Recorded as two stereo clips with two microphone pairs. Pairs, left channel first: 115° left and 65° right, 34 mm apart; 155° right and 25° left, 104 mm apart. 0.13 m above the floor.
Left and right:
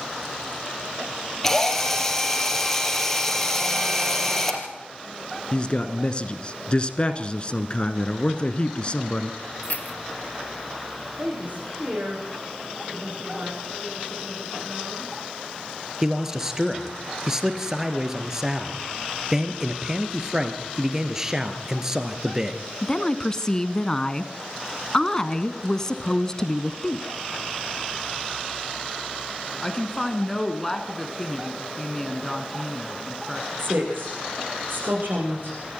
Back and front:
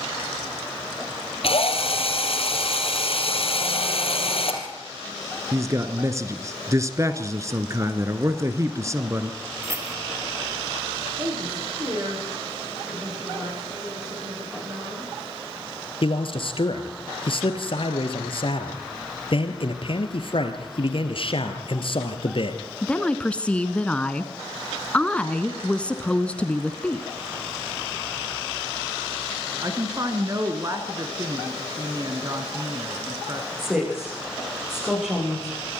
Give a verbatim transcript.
He's got messages, dispatches of some kind that are worth a heap to somebody. He lost a stirrup. He slipped sideways on the saddle. Then, in a panicky fright, he began to shout and saw at the bit. Then I perceived that I, I was supposed to be the thief. I can find no lack of opinion between me and Don Camino. Six. Still chum.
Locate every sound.
1.4 s a drill: 170° right, 3.5 m
5.5 s a man speaking: 70° left, 1.5 m
9.6 s keys jangling: 85° left, 1.8 m
11.2 s a woman speaking: 30° right, 8 m
16.0 s a man speaking: 140° right, 2.5 m
22.8 s a woman speaking: 145° left, 1.1 m
29.6 s a woman speaking: 35° left, 1.9 m
33.6 s a woman speaking: 60° right, 9.5 m